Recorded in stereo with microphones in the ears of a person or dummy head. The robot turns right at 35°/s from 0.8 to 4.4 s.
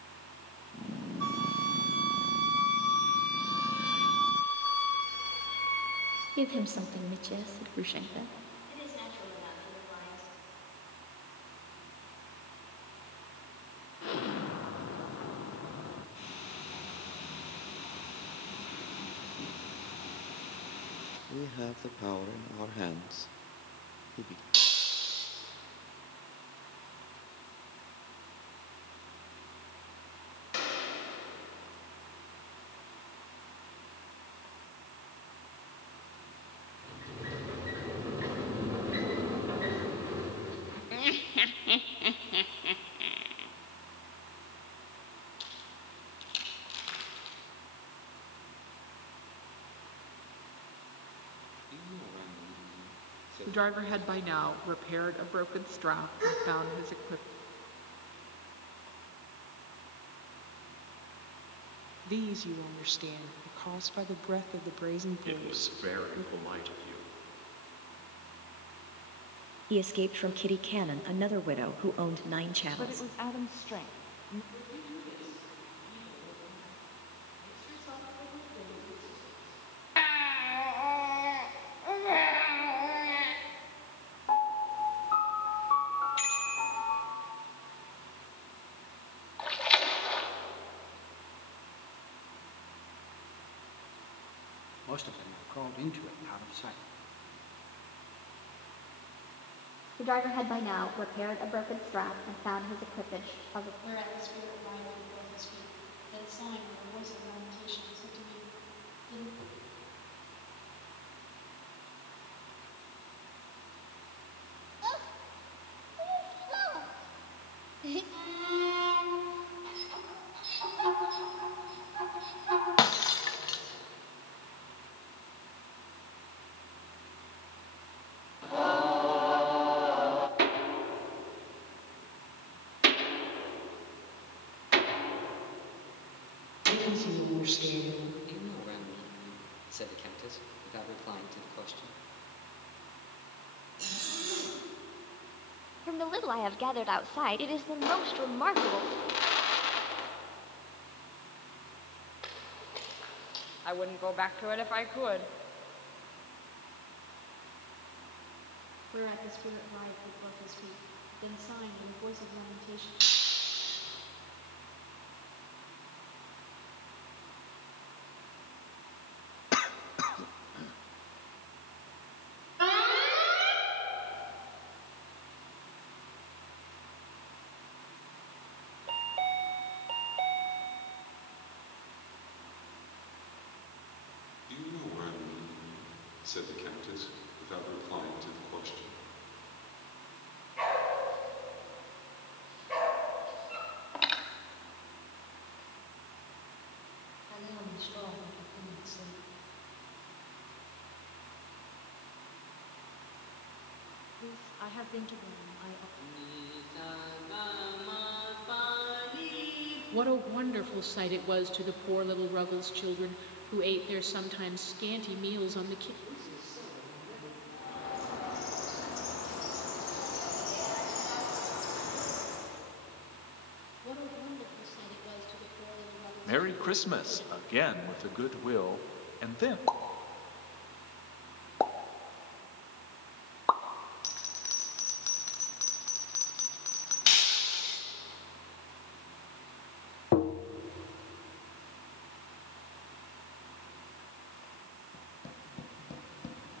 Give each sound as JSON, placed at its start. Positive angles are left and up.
{"t": 1.2, "sound": "a flute", "azimuth_deg": -100, "distance_m": 2.5}
{"t": 6.4, "sound": "a woman speaking", "side_deg": -45, "distance_m": 1.1}
{"t": 8.7, "sound": "a woman speaking", "side_deg": 35, "distance_m": 6.5}
{"t": 14.0, "sound": "an explosion", "side_deg": 65, "distance_m": 1.2}
{"t": 16.1, "sound": "ticking", "side_deg": 35, "distance_m": 2.0}
{"t": 21.3, "sound": "a man speaking", "side_deg": 45, "distance_m": 0.8}
{"t": 24.5, "sound": "breaking glass", "side_deg": -30, "distance_m": 2.5}
{"t": 30.5, "sound": "a gunshot", "side_deg": 65, "distance_m": 2.0}
{"t": 36.8, "sound": "a sliding door", "side_deg": -10, "distance_m": 1.7}
{"t": 40.9, "sound": "laughter", "side_deg": 55, "distance_m": 0.6}
{"t": 45.4, "sound": "a crack", "side_deg": 70, "distance_m": 7.0}
{"t": 51.7, "sound": "a man speaking", "side_deg": -35, "distance_m": 1.6}
{"t": 53.5, "sound": "a woman speaking", "side_deg": -60, "distance_m": 0.8}
{"t": 56.2, "sound": "a gasp", "side_deg": -65, "distance_m": 3.5}
{"t": 62.0, "sound": "a woman speaking", "side_deg": -60, "distance_m": 0.9}
{"t": 65.2, "sound": "a man speaking", "side_deg": -70, "distance_m": 2.0}
{"t": 69.7, "sound": "a woman speaking", "side_deg": -40, "distance_m": 0.8}
{"t": 72.7, "sound": "a woman speaking", "side_deg": 15, "distance_m": 1.3}
{"t": 74.5, "sound": "a woman speaking", "side_deg": 55, "distance_m": 6.5}
{"t": 80.0, "sound": "a baby crying", "side_deg": 20, "distance_m": 1.6}
{"t": 84.3, "sound": "a piano", "side_deg": 50, "distance_m": 3.0}
{"t": 86.2, "sound": "a bicycle bell", "side_deg": 30, "distance_m": 4.0}
{"t": 89.4, "sound": "a splash", "side_deg": 5, "distance_m": 2.0}
{"t": 94.9, "sound": "a man speaking", "side_deg": 45, "distance_m": 1.4}
{"t": 100.0, "sound": "a woman speaking", "side_deg": 15, "distance_m": 1.4}
{"t": 103.8, "sound": "a woman speaking", "side_deg": 30, "distance_m": 9.0}
{"t": 109.4, "sound": "tapping", "side_deg": -55, "distance_m": 2.0}
{"t": 114.8, "sound": "a child speaking", "side_deg": -25, "distance_m": 1.5}
{"t": 118.1, "sound": "a shout", "side_deg": -30, "distance_m": 5.0}
{"t": 122.8, "sound": "breaking glass", "side_deg": 20, "distance_m": 1.0}
{"t": 128.4, "sound": "singing", "side_deg": 0, "distance_m": 0.9}
{"t": 130.4, "sound": "hammering", "side_deg": -55, "distance_m": 3.0}
{"t": 136.7, "sound": "a woman speaking", "side_deg": -75, "distance_m": 8.0}
{"t": 138.3, "sound": "a man speaking", "side_deg": 45, "distance_m": 3.0}
{"t": 143.8, "sound": "a zipper", "side_deg": -45, "distance_m": 4.0}
{"t": 145.9, "sound": "a woman speaking", "side_deg": 0, "distance_m": 0.8}
{"t": 147.8, "sound": "a pop", "side_deg": 65, "distance_m": 2.5}
{"t": 152.2, "sound": "footsteps", "side_deg": -5, "distance_m": 3.0}
{"t": 153.7, "sound": "a woman speaking", "side_deg": 10, "distance_m": 1.2}
{"t": 158.9, "sound": "a woman speaking", "side_deg": -70, "distance_m": 1.0}
{"t": 163.0, "sound": "breaking glass", "side_deg": -55, "distance_m": 4.5}
{"t": 169.5, "sound": "a cough", "side_deg": 65, "distance_m": 0.7}
{"t": 172.6, "sound": "an alarm", "side_deg": -70, "distance_m": 8.5}
{"t": 178.9, "sound": "a chime", "side_deg": -30, "distance_m": 0.6}
{"t": 184.5, "sound": "a man speaking", "side_deg": 70, "distance_m": 5.0}
{"t": 190.6, "sound": "a dog barking", "side_deg": -5, "distance_m": 9.5}
{"t": 193.9, "sound": "cutlery clinking", "side_deg": 0, "distance_m": 1.3}
{"t": 197.3, "sound": "a woman speaking", "side_deg": 20, "distance_m": 5.5}
{"t": 204.2, "sound": "a woman speaking", "side_deg": 85, "distance_m": 1.6}
{"t": 206.0, "sound": "singing", "side_deg": 30, "distance_m": 4.0}
{"t": 209.9, "sound": "a woman speaking", "side_deg": -50, "distance_m": 1.2}
{"t": 216.0, "sound": "a man speaking", "side_deg": -20, "distance_m": 4.0}
{"t": 217.5, "sound": "a bird", "side_deg": 70, "distance_m": 9.5}
{"t": 223.8, "sound": "a woman speaking", "side_deg": 40, "distance_m": 3.0}
{"t": 226.2, "sound": "a man speaking", "side_deg": 65, "distance_m": 1.3}
{"t": 229.7, "sound": "a pop", "side_deg": 10, "distance_m": 1.0}
{"t": 234.0, "sound": "a bell", "side_deg": 15, "distance_m": 1.8}
{"t": 237.1, "sound": "breaking glass", "side_deg": 45, "distance_m": 2.0}
{"t": 240.1, "sound": "tapping", "side_deg": 60, "distance_m": 0.7}
{"t": 244.9, "sound": "tapping", "side_deg": 40, "distance_m": 2.5}